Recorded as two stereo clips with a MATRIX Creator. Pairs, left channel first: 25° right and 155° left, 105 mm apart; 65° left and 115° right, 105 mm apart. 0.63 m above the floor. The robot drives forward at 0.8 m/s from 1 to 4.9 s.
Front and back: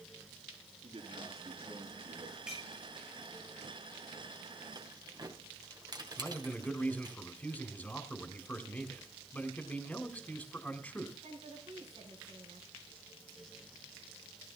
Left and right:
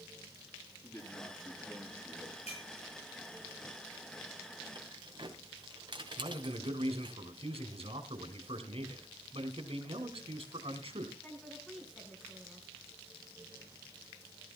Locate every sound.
0.8 s a man speaking: 130° left, 7.5 m; by 2.4 s 135° left, 8.5 m
2.5 s breaking glass: 75° left, 8.5 m; by 2.9 s 80° left, 8 m
4.8 s keys jangling: 155° right, 2.5 m
6.2 s a man speaking: 100° right, 2.5 m
11.2 s a woman speaking: 150° left, 5.5 m